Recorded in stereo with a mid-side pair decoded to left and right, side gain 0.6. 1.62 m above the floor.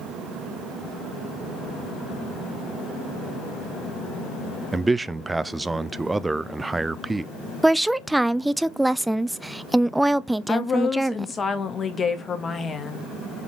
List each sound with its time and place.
4.7 s a man speaking: 15° right, 0.5 m
7.6 s a woman speaking: 5° right, 0.5 m
10.5 s a woman speaking: 30° left, 1.8 m